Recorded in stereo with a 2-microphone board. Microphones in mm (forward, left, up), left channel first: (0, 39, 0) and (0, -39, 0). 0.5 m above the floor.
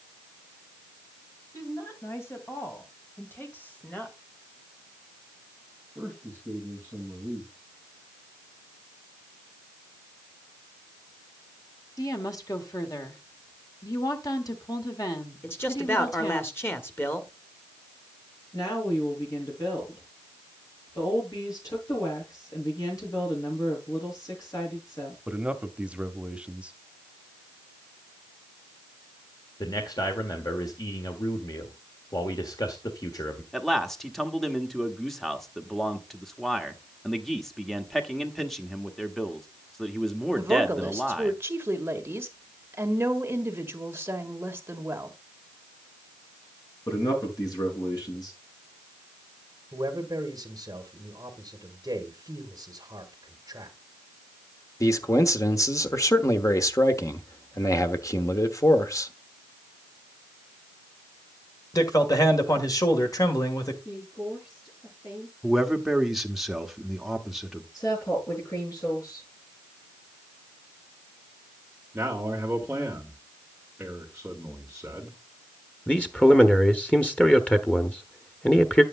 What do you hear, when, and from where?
1.5 s a woman speaking: 40° left (ahead or behind), 3.5 m; by 4.2 s 15° left (ahead or behind), 2.5 m
6.0 s a man speaking: 15° left (ahead or behind), 3.5 m
12.0 s a woman speaking: 45° left (ahead or behind), 1.5 m
15.4 s a man speaking: 30° left (ahead or behind), 1.3 m
18.5 s a woman speaking: 50° left (ahead or behind), 8.5 m
25.3 s a man speaking: 15° right (ahead or behind), 1.0 m
29.6 s a man speaking: 50° left (ahead or behind), 1.4 m
33.5 s a man speaking: centre (ahead or behind), 1.2 m
40.4 s a woman speaking: 30° right (ahead or behind), 1.6 m
46.9 s a man speaking: 55° left (ahead or behind), 5 m
49.7 s a man speaking: 45° right (ahead or behind), 1.5 m
54.8 s a man speaking: 40° left (ahead or behind), 1.1 m
61.7 s a man speaking: 50° left (ahead or behind), 1.9 m
63.9 s a woman speaking: 60° left (ahead or behind), 8.5 m
65.4 s a man speaking: 5° right (ahead or behind), 1.3 m
67.7 s a woman speaking: 45° left (ahead or behind), 9 m
71.9 s a man speaking: 20° right (ahead or behind), 2 m
75.9 s a man speaking: 15° left (ahead or behind), 0.8 m